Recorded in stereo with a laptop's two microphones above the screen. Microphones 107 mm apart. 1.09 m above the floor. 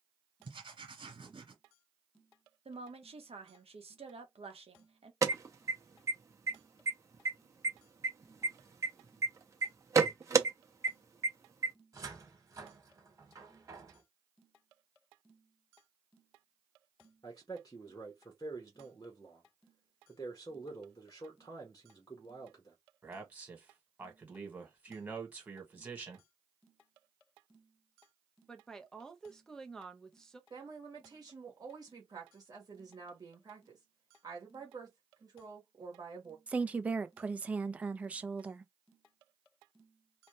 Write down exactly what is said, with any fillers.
The moment she saw him, she stood up, blushing, and... I expect he was right, for fairies don't live long, but they are so little that a short time seems a good while to them. Perhaps if I could leave a few notes for your physician. But by all this going on with so... Family limitation will always be practiced as it is now being practiced, either by birth control or by abortion. Saint Hubert put his hand on her shoulder.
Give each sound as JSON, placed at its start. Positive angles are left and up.
{"t": 0.5, "sound": "writing", "side_deg": -50, "distance_m": 1.7}
{"t": 2.6, "sound": "a woman speaking", "side_deg": -75, "distance_m": 0.8}
{"t": 5.2, "sound": "an alarm", "side_deg": -30, "distance_m": 0.7}
{"t": 11.9, "sound": "a cupboard door", "side_deg": -30, "distance_m": 1.3}
{"t": 17.2, "sound": "a man speaking", "side_deg": 40, "distance_m": 1.0}
{"t": 23.0, "sound": "a man speaking", "side_deg": -15, "distance_m": 1.6}
{"t": 28.5, "sound": "a woman speaking", "side_deg": 5, "distance_m": 0.7}
{"t": 30.5, "sound": "a woman speaking", "side_deg": -40, "distance_m": 1.1}
{"t": 36.5, "sound": "a woman speaking", "side_deg": -15, "distance_m": 0.6}